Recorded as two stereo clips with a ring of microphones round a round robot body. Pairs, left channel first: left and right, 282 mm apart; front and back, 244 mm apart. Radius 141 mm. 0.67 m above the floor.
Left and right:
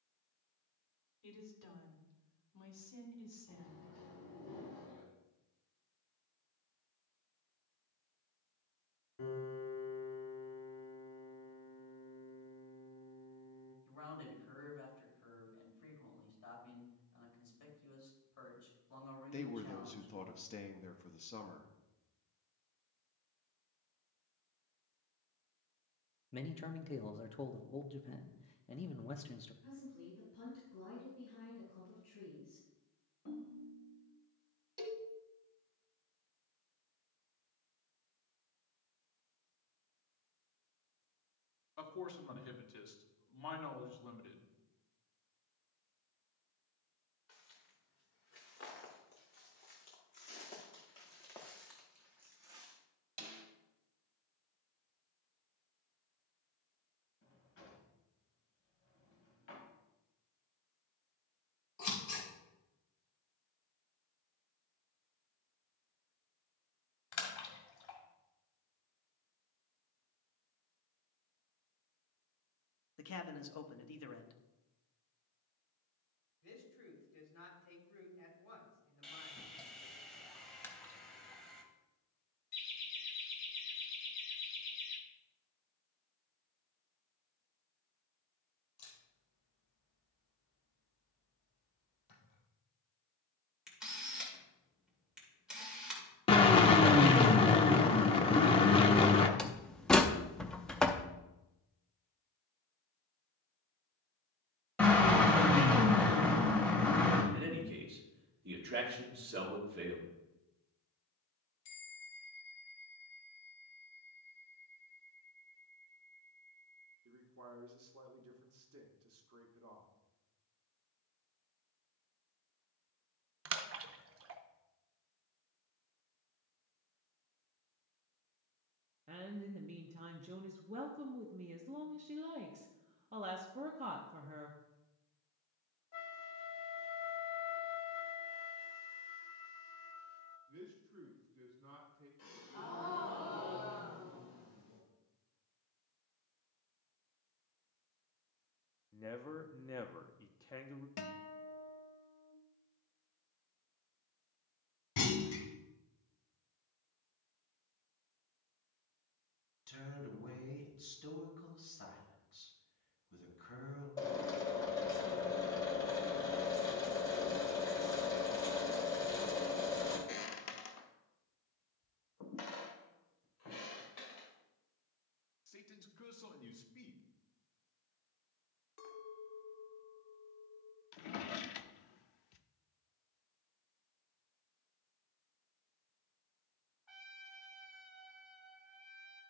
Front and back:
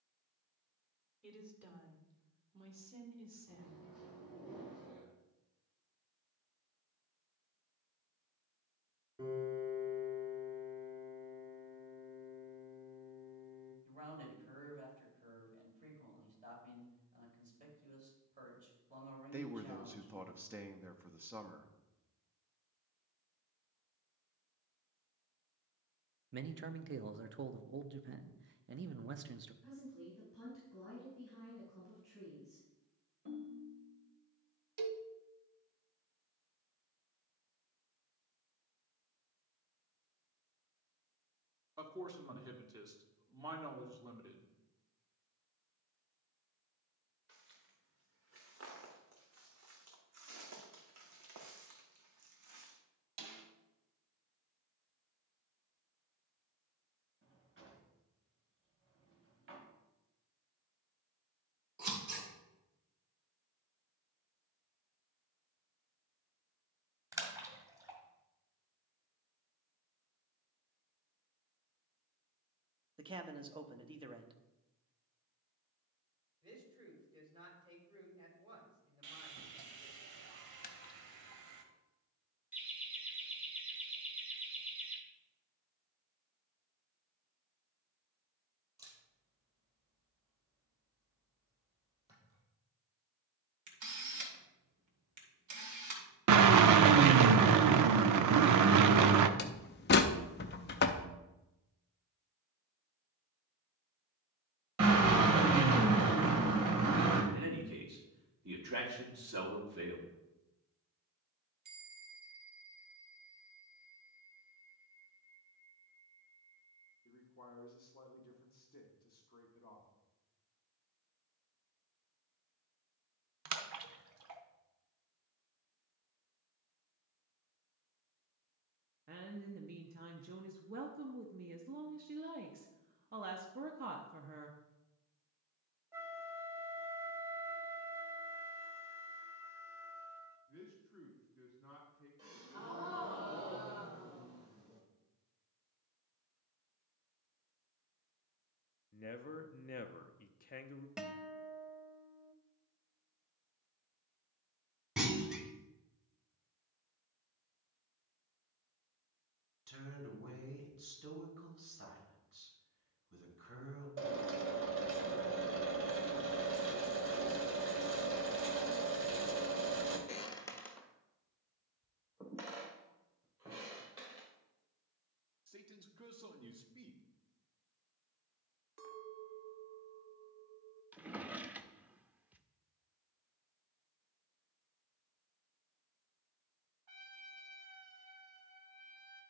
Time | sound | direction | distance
1.2 | a woman speaking | 90° left | 2.5 m
3.5 | a microwave | 90° left | 3.5 m
9.2 | a piano | 105° left | 2 m
13.8 | a man speaking | 120° left | 3.5 m
19.3 | a man speaking | 110° left | 0.7 m
26.3 | a man speaking | 150° left | 0.6 m
29.6 | a woman speaking | 90° left | 4.5 m
33.2 | a ringtone | 130° left | 1.4 m
34.8 | a cowbell | 165° right | 0.9 m
41.8 | a man speaking | 105° left | 1.5 m
47.3 | footsteps | 135° left | 4 m
53.2 | a snare drum | 155° right | 1.7 m
57.2 | a drawer | 135° left | 3 m
61.8 | scissors | 135° left | 3.5 m
67.1 | a splash | 100° left | 1.8 m
73.0 | a man speaking | 110° left | 0.9 m
76.4 | a man speaking | 110° left | 3.5 m
79.0 | sawing | straight behind | 1.1 m
80.6 | a splash | 15° left | 0.6 m
82.5 | laughter | 95° left | 3 m
88.8 | a camera shutter | 100° left | 4 m
93.7 | a camera shutter | straight behind | 2 m
96.3 | a drill | 165° left | 0.6 m
99.4 | a door slam | 5° left | 0.5 m
104.8 | a drill | 175° left | 2.5 m
107.3 | a man speaking | 140° right | 1.6 m
111.7 | a bell | 125° left | 1.8 m
117.0 | a man speaking | 55° right | 1.0 m
123.5 | a splash | 140° right | 0.6 m
129.1 | a woman speaking | 145° right | 0.7 m
135.9 | a flute | 100° left | 0.9 m
140.5 | a man speaking | 100° right | 1.7 m
142.2 | a gasp | 105° left | 3.5 m
148.9 | a man speaking | 20° left | 0.5 m
151.0 | a guitar | 90° left | 0.8 m
155.0 | a clunk | 90° left | 1.7 m
159.7 | a woman speaking | 140° left | 4 m
164.0 | a drill | 165° left | 1.4 m
170.1 | footsteps | 50° left | 0.8 m
175.5 | a man speaking | 110° left | 1.2 m
178.8 | a clink | 135° left | 1.0 m
180.9 | a drawer | 95° left | 0.5 m
186.9 | a trumpet | straight behind | 1.7 m